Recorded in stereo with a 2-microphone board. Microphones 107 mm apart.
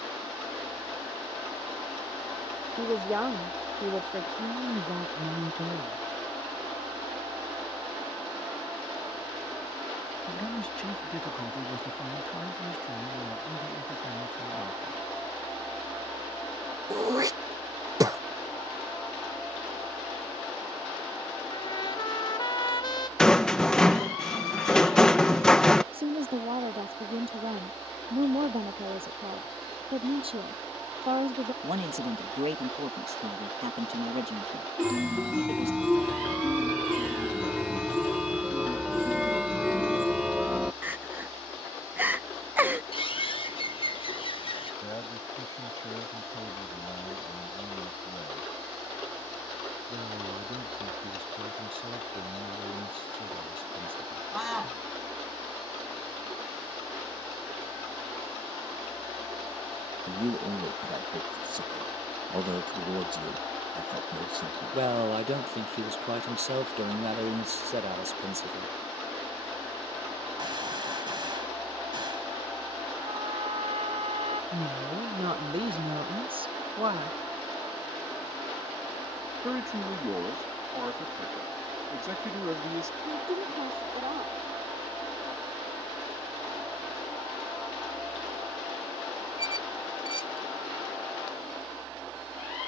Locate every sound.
2.8 s a woman speaking: 20° right (ahead or behind)
4.4 s a woman speaking: 35° right (ahead or behind)
10.3 s a man speaking: 10° left (ahead or behind)
16.9 s throat clearing: 30° right (ahead or behind)
21.5 s a trumpet: 45° left (ahead or behind)
23.2 s a rattle: 5° left (ahead or behind)
25.9 s a woman speaking: 60° right (ahead or behind)
31.6 s a man speaking: 70° right (ahead or behind)
34.8 s a chime: 10° right (ahead or behind)
40.8 s crying: 15° right (ahead or behind)
42.9 s a bird: 55° left (ahead or behind)
44.8 s a man speaking: 40° left (ahead or behind)
49.9 s a man speaking: 60° right (ahead or behind)
54.3 s a scream: 5° right (ahead or behind)
60.1 s a man speaking: 45° right (ahead or behind)
64.7 s a man speaking: 75° right (ahead or behind)
70.4 s a gunshot: 45° right (ahead or behind)
73.0 s a trumpet: 65° right (ahead or behind)
74.5 s a woman speaking: 55° right (ahead or behind)
79.4 s a man speaking: 30° right (ahead or behind)
83.0 s a woman speaking: 60° right (ahead or behind)
89.4 s a squeak: 55° left (ahead or behind)